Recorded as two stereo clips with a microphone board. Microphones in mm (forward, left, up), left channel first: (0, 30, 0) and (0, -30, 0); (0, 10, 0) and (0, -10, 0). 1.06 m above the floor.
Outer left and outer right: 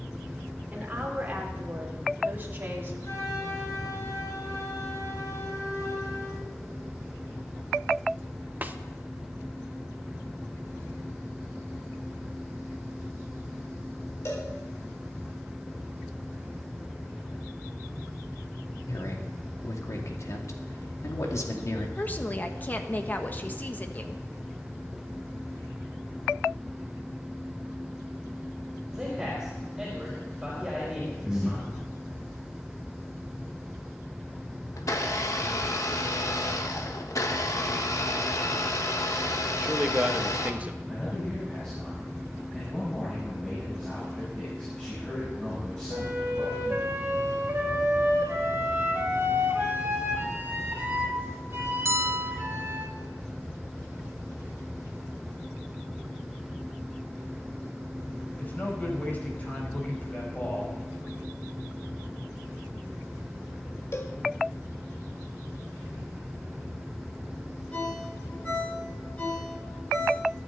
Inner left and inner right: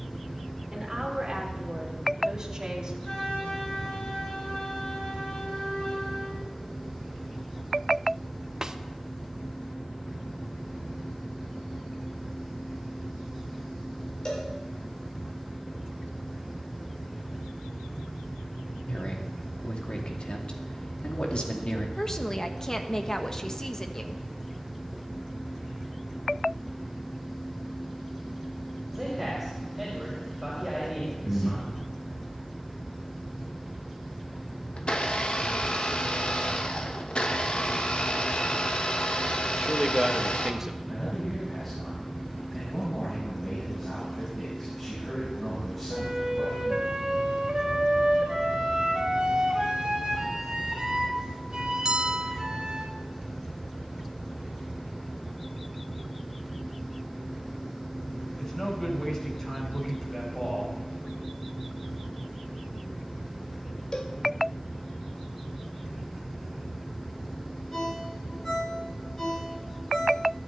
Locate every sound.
0.7 s a woman speaking: 25° right (ahead or behind), 4.5 m; by 2.9 s 35° right (ahead or behind), 3 m
3.0 s a flute: 65° left (ahead or behind), 5 m
8.6 s a snare drum: 30° right (ahead or behind), 0.8 m
14.2 s a cowbell: 50° left (ahead or behind), 4 m
18.9 s a man speaking: 60° left (ahead or behind), 2.5 m
22.0 s a woman speaking: 30° left (ahead or behind), 1.2 m
28.9 s a man speaking: 10° right (ahead or behind), 4.5 m
31.2 s breathing: centre (ahead or behind), 8 m
34.8 s a blender: 65° left (ahead or behind), 1.3 m
39.5 s a man speaking: 25° right (ahead or behind), 1.3 m
40.9 s a man speaking: 10° left (ahead or behind), 7 m
45.9 s a flute: 35° right (ahead or behind), 4 m
51.9 s a bell: 50° right (ahead or behind), 0.6 m
58.4 s a man speaking: 30° left (ahead or behind), 5 m
63.9 s a cowbell: 50° left (ahead or behind), 1.8 m
67.7 s a ringtone: 20° left (ahead or behind), 9 m